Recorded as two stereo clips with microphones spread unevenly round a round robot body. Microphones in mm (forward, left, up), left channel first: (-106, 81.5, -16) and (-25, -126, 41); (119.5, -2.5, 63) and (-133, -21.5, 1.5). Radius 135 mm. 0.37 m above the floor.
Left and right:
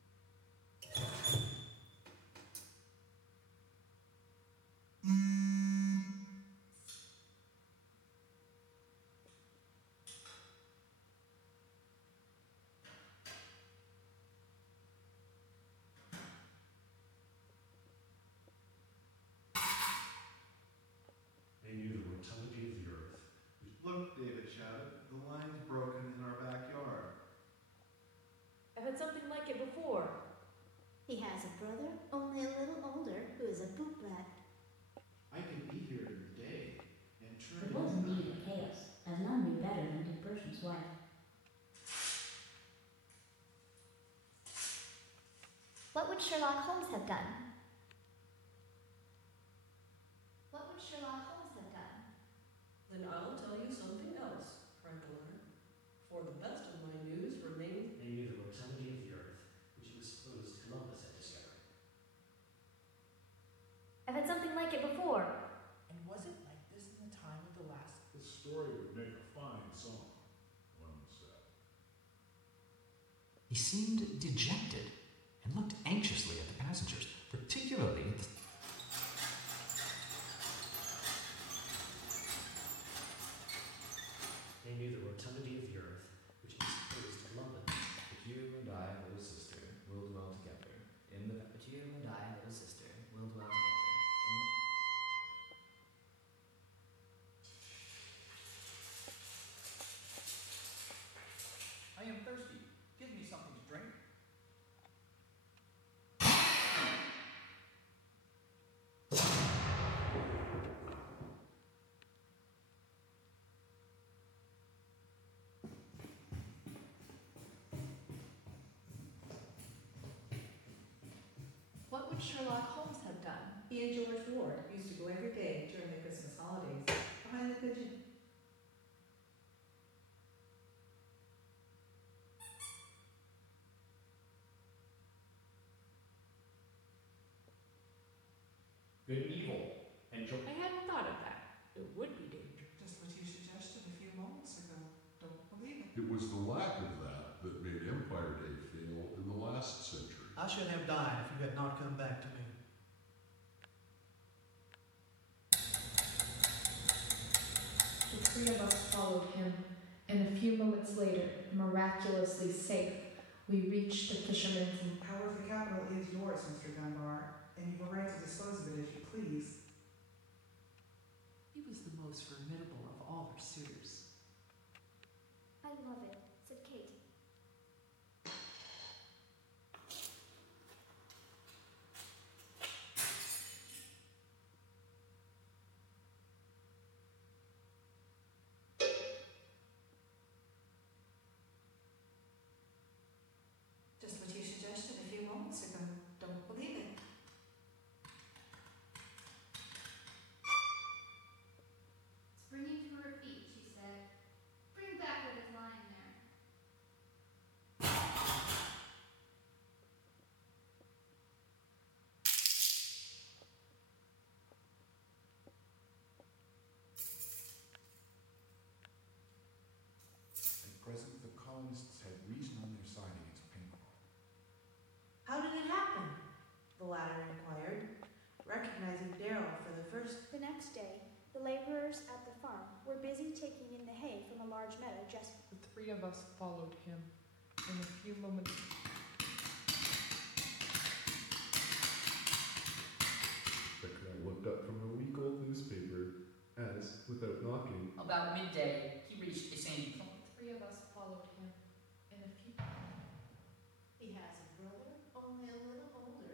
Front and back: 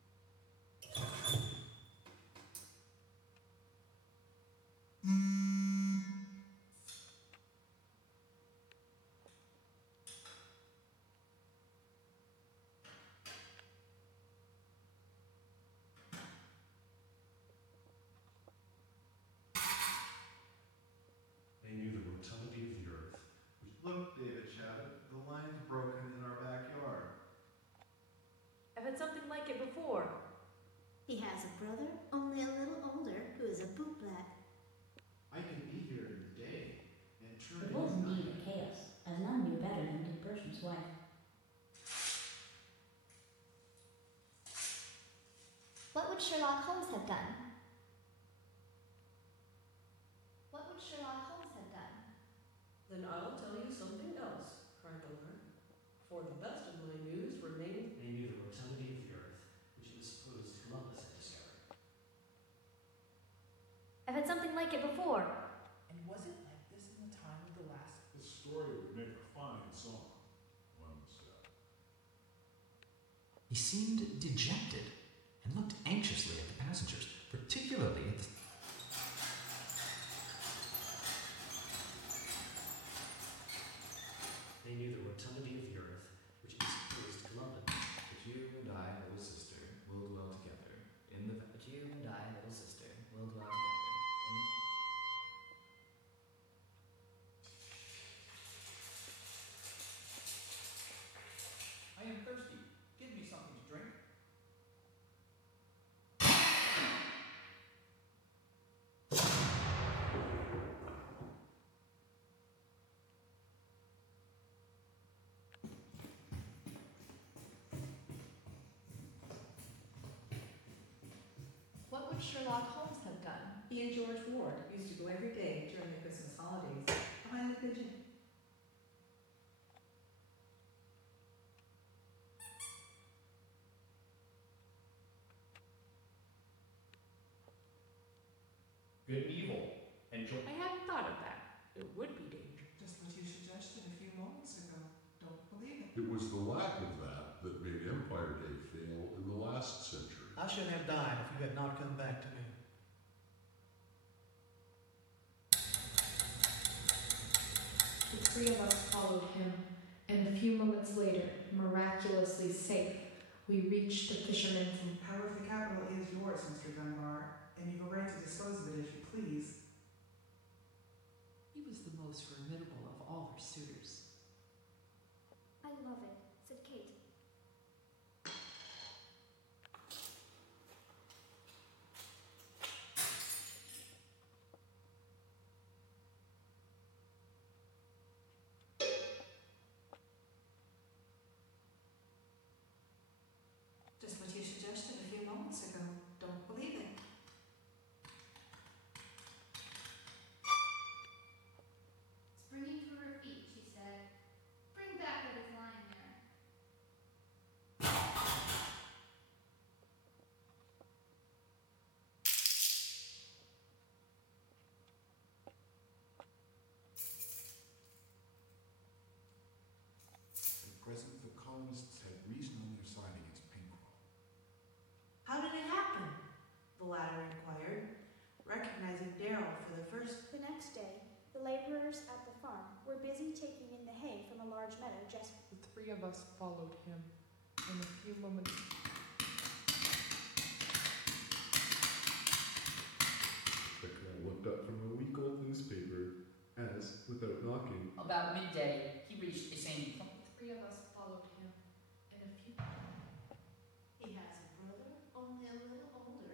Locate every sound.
0.8 s dripping: 125° right, 0.9 m
5.0 s a phone buzzing: 50° right, 3 m
6.7 s a pop: 45° left, 3.5 m
12.8 s a microwave: 60° left, 3 m
19.6 s dishes clattering: straight behind, 0.8 m
21.6 s a man speaking: 30° left, 3 m
23.8 s a man speaking: 35° right, 3.5 m
28.8 s a woman speaking: 135° right, 1.1 m
31.1 s a woman speaking: 15° left, 0.9 m
35.3 s a man speaking: 30° right, 3.5 m
37.6 s a woman speaking: 80° left, 1.6 m
41.7 s tearing paper: 55° left, 4 m
46.0 s a woman speaking: 175° right, 0.9 m
50.5 s a woman speaking: 70° right, 1.9 m
52.9 s a woman speaking: 80° right, 2 m
58.0 s a man speaking: 10° left, 3.5 m
64.1 s a woman speaking: 130° left, 1.0 m
65.9 s a woman speaking: 130° right, 2 m
68.1 s a man speaking: 20° left, 3.5 m
73.5 s a man speaking: straight behind, 1.0 m
78.4 s cutlery clinking: 65° right, 1.8 m
84.6 s a man speaking: 5° right, 1.7 m
86.6 s tapping: 45° left, 1.4 m
88.1 s a man speaking: 30° left, 1.1 m
91.5 s a man speaking: 70° right, 1.8 m
93.4 s a trumpet: 90° right, 1.2 m
97.4 s frying: 5° left, 3.5 m
102.0 s a man speaking: 110° right, 2.0 m
106.2 s a drill: 55° left, 1.7 m
109.1 s an explosion: 80° left, 1.5 m
115.6 s running footsteps: 25° left, 0.8 m; by 122.9 s 40° left, 5 m
121.9 s a woman speaking: 60° right, 2.5 m
123.7 s a woman speaking: 15° right, 1.3 m
126.9 s a gunshot: 160° left, 0.5 m
132.4 s a squeak: 30° left, 1.4 m
139.1 s a man speaking: 20° left, 2.5 m
140.5 s a woman speaking: 130° right, 0.9 m
142.8 s a woman speaking: 45° right, 3.5 m
145.9 s a man speaking: 55° left, 1.9 m
150.4 s a man speaking: 55° right, 1.3 m
155.5 s ticking: 155° right, 0.8 m
158.1 s a woman speaking: straight ahead, 1.3 m
165.0 s a woman speaking: 20° left, 1.8 m
171.5 s a woman speaking: 125° right, 1.9 m
175.6 s a woman speaking: 30° right, 1.1 m
178.2 s a dropped coin: 40° left, 1.4 m
179.7 s footsteps: 115° right, 0.6 m; by 182.8 s 95° right, 2 m
183.0 s cutlery clinking: straight ahead, 3.5 m
188.8 s a cowbell: 70° right, 1.7 m
194.0 s a woman speaking: 10° right, 1.6 m
197.0 s tapping: 80° right, 3 m
200.4 s a violin: 20° left, 1.6 m
202.4 s a woman speaking: 15° right, 3 m
207.8 s a zipper: 30° right, 3.5 m
212.2 s crumpling: 65° right, 1.1 m
217.0 s keys jangling: 30° right, 1.1 m
220.6 s a man speaking: 30° left, 1.2 m
225.3 s a woman speaking: 25° left, 1.6 m
230.3 s a woman speaking: 125° right, 1.1 m
235.5 s a woman speaking: 160° left, 0.8 m
237.6 s tapping: 50° left, 1.0 m
243.8 s a man speaking: 35° left, 1.3 m
248.0 s a man speaking: 65° right, 2.5 m
250.1 s a woman speaking: 40° left, 2.5 m
252.6 s an explosion: 110° right, 1.5 m
254.0 s a woman speaking: 40° left, 1.6 m